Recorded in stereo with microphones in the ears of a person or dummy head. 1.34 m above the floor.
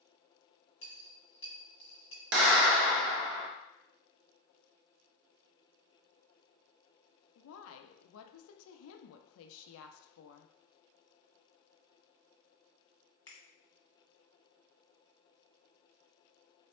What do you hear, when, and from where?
0.8 s a dropped coin: 25° left (ahead or behind), 1.2 m
2.3 s a clap: 75° right (ahead or behind), 1.2 m
7.3 s a woman speaking: 85° left, 0.5 m
13.3 s a finger snap: 15° left (ahead or behind), 1.2 m